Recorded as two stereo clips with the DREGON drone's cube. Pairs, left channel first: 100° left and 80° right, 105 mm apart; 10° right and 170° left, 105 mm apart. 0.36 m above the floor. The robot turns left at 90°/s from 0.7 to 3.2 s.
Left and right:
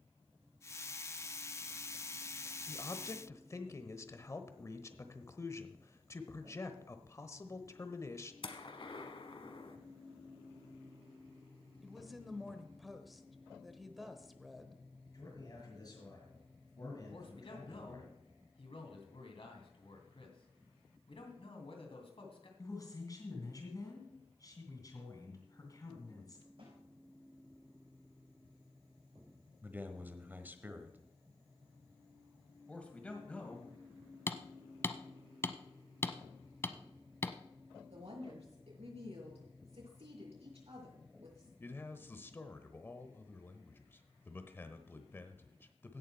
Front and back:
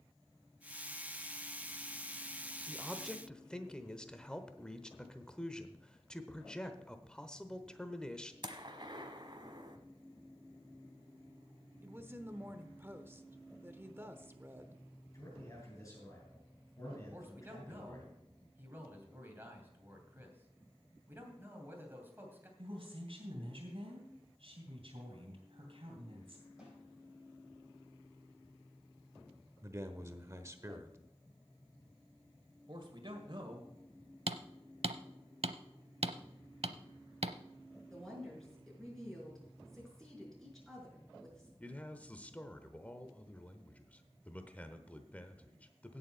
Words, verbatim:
The object of thinking is to help reach a conclusion, to project a possible termination. It was in the Morning Post that he thus read. Shortly after this arrival, Orlando... Of course, we don't know. He rolled his worried eyes toward Chris. We don't know whether those folks got... You will sanction the measure then? She rejoined, her countenance. Madame was in high spirit. Of course, we don't know. The wonders it revealed succeeded each other with... It has the start of all other languages, the mechanical advantage, the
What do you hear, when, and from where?
2.7 s a man speaking: 115° left, 1.0 m; by 8.3 s 65° left, 1.0 m
8.4 s a gunshot: 130° left, 1.0 m
11.8 s a woman speaking: 170° right, 0.9 m
15.1 s a man speaking: 50° left, 7 m
17.1 s a man speaking: 100° left, 3 m
22.6 s a woman speaking: 150° left, 2.5 m
26.6 s a snare drum: 110° right, 7 m
29.6 s a man speaking: 140° right, 1.2 m
32.7 s a man speaking: 175° left, 1.9 m
34.3 s hammering: 165° left, 0.6 m
37.9 s a woman speaking: 95° right, 6 m
41.6 s a man speaking: 50° left, 0.9 m